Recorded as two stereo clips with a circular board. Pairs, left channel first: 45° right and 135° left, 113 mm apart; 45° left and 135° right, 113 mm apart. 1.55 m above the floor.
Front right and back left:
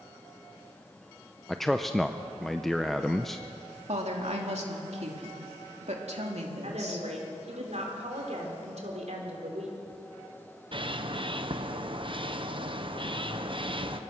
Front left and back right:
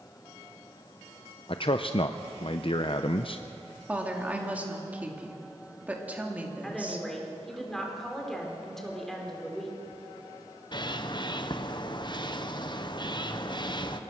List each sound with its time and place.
1.5 s a man speaking: 40° left, 0.6 m
3.9 s a woman speaking: 150° left, 2.5 m
6.6 s a woman speaking: 130° left, 4 m
10.7 s a bird: 95° left, 0.9 m